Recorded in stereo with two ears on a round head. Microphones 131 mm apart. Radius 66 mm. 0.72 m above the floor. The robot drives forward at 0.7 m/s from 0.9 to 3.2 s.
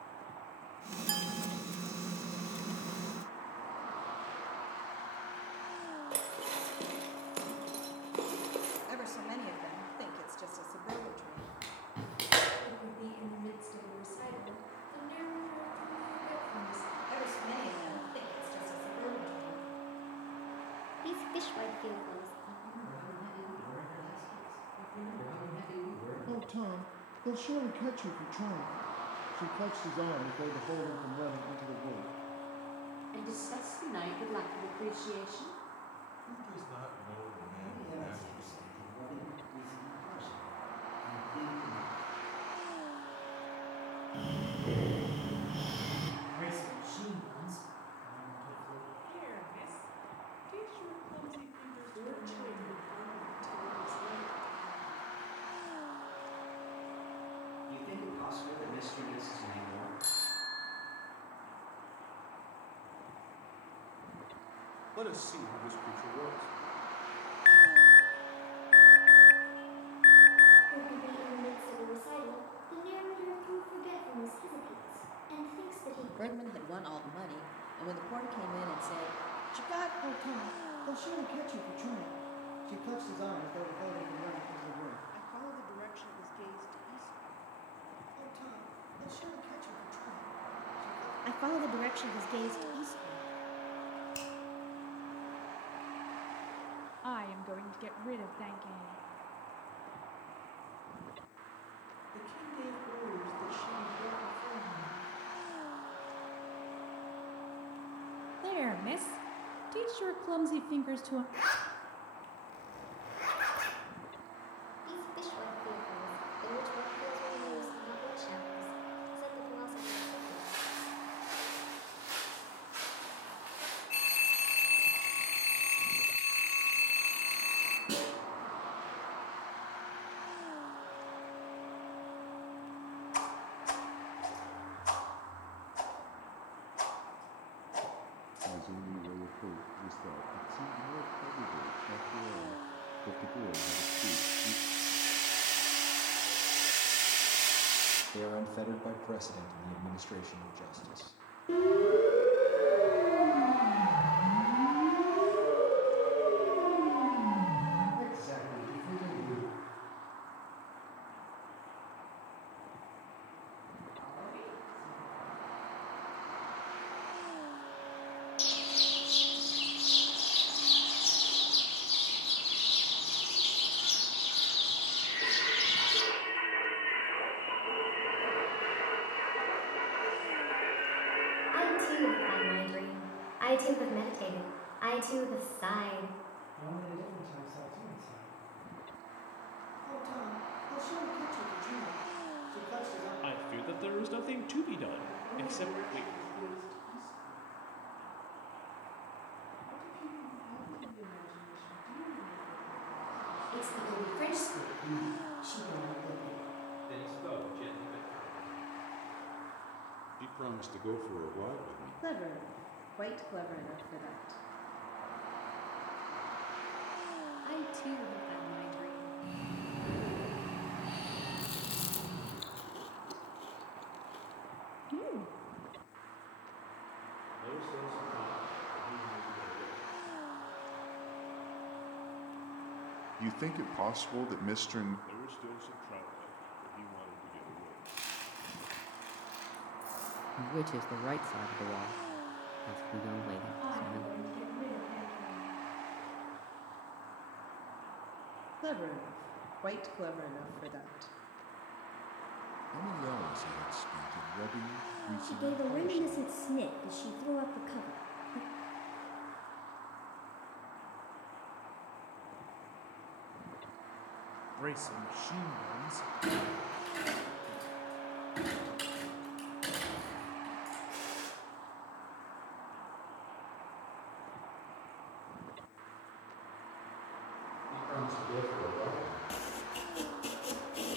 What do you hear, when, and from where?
1.1 s a clink: 35° right (ahead or behind), 1.3 m; by 1.6 s 30° right (ahead or behind), 1.6 m
6.1 s dishes clattering: 45° right (ahead or behind), 1.8 m
8.9 s a woman speaking: 20° right (ahead or behind), 1.4 m
10.9 s a clap: 10° right (ahead or behind), 3.5 m
12.6 s a woman speaking: 75° left (ahead or behind), 4 m
17.1 s a woman speaking: 55° left (ahead or behind), 4 m
21.0 s a woman speaking: 40° left (ahead or behind), 1.5 m
22.4 s a man speaking: 40° left (ahead or behind), 4.5 m
24.8 s a man speaking: 50° left (ahead or behind), 2 m
26.3 s a man speaking: 55° right (ahead or behind), 0.8 m
33.1 s a woman speaking: 15° right (ahead or behind), 1.5 m
36.3 s a man speaking: 5° right (ahead or behind), 3 m
37.6 s a man speaking: 40° left (ahead or behind), 7.5 m
44.1 s breathing: centre (ahead or behind), 3 m
46.2 s a man speaking: 20° right (ahead or behind), 6 m
49.1 s a woman speaking: 50° left (ahead or behind), 2 m
51.7 s a woman speaking: 20° right (ahead or behind), 2.5 m
57.7 s a man speaking: 40° left (ahead or behind), 7 m
60.0 s a bicycle bell: 20° left (ahead or behind), 2.5 m
65.0 s a man speaking: 15° right (ahead or behind), 1.5 m
67.5 s an alarm: 45° left (ahead or behind), 0.5 m
70.7 s a woman speaking: 40° left (ahead or behind), 1.9 m
76.2 s a woman speaking: 5° right (ahead or behind), 1.3 m
80.0 s a man speaking: 45° right (ahead or behind), 1.3 m
85.1 s a woman speaking: 50° left (ahead or behind), 1.1 m
88.2 s a man speaking: 75° right (ahead or behind), 3.5 m
91.2 s a woman speaking: 45° right (ahead or behind), 0.7 m
94.2 s a finger snap: 25° left (ahead or behind), 2 m
97.0 s a woman speaking: 5° left (ahead or behind), 0.8 m
102.1 s a woman speaking: 55° right (ahead or behind), 2.5 m
108.4 s a woman speaking: 30° right (ahead or behind), 0.8 m
111.3 s a zipper: 70° left (ahead or behind), 2.0 m
114.9 s a woman speaking: 25° left (ahead or behind), 2 m
119.8 s footsteps: 30° right (ahead or behind), 6.5 m; by 123.8 s 10° right (ahead or behind), 6.5 m
123.9 s a phone ringing: 50° left (ahead or behind), 1.0 m
127.9 s a snare drum: 60° right (ahead or behind), 4 m
133.1 s a whoosh: 55° left (ahead or behind), 1.2 m
138.4 s a man speaking: 40° right (ahead or behind), 0.7 m
143.5 s hammering: 55° right (ahead or behind), 1.4 m
148.1 s a man speaking: 25° left (ahead or behind), 1.3 m
151.5 s a siren: 50° left (ahead or behind), 2.5 m; by 157.9 s 45° left (ahead or behind), 4.5 m
158.0 s a man speaking: 50° left (ahead or behind), 4 m
163.9 s a woman speaking: 40° left (ahead or behind), 4.5 m
168.4 s a bird: 40° left (ahead or behind), 1.4 m
175.0 s singing: 30° left (ahead or behind), 4.5 m
181.5 s a woman speaking: 15° left (ahead or behind), 3 m
186.6 s a man speaking: 40° right (ahead or behind), 3.5 m
189.9 s a man speaking: 25° right (ahead or behind), 2 m
193.2 s a woman speaking: 50° left (ahead or behind), 1.0 m
195.0 s a woman speaking: 75° left (ahead or behind), 4 m
199.7 s a woman speaking: 55° left (ahead or behind), 6 m
203.5 s a woman speaking: 80° left, 4 m
206.9 s a man speaking: centre (ahead or behind), 8.5 m
210.2 s a man speaking: 55° right (ahead or behind), 1.2 m
212.0 s a woman speaking: 20° left (ahead or behind), 1.3 m
217.4 s a woman speaking: 55° left (ahead or behind), 1.4 m
219.2 s breathing: 40° left (ahead or behind), 4 m
221.4 s chewing: 40° left (ahead or behind), 0.9 m
227.4 s a man speaking: 30° right (ahead or behind), 2 m
233.2 s a man speaking: 25° right (ahead or behind), 0.6 m
235.1 s a man speaking: 45° left (ahead or behind), 0.9 m
237.8 s a dropped coin: 15° right (ahead or behind), 2.5 m
240.4 s a man speaking: centre (ahead or behind), 0.5 m
243.6 s a woman speaking: 40° right (ahead or behind), 5.5 m
248.6 s a woman speaking: 25° right (ahead or behind), 1.3 m
252.7 s a man speaking: 40° right (ahead or behind), 0.7 m
255.2 s a woman speaking: 55° left (ahead or behind), 0.8 m
264.6 s a man speaking: 20° right (ahead or behind), 0.7 m
266.2 s a clunk: centre (ahead or behind), 7.5 m
270.9 s a gunshot: 60° right (ahead or behind), 4 m
277.7 s a man speaking: 20° left (ahead or behind), 7.5 m
279.3 s chopping: 40° left (ahead or behind), 1.2 m